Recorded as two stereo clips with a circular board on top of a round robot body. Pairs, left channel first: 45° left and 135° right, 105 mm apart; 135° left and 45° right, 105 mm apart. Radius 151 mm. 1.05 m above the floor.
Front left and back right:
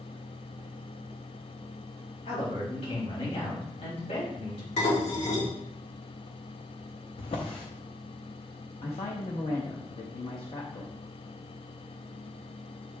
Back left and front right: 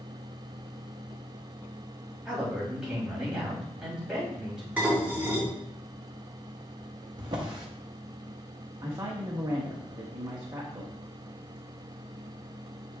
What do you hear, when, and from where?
2.2 s a man speaking: 40° left, 3 m
4.8 s dishes clattering: 30° left, 3 m
7.2 s a drawer: 5° left, 0.7 m
8.8 s a woman speaking: 10° left, 1.2 m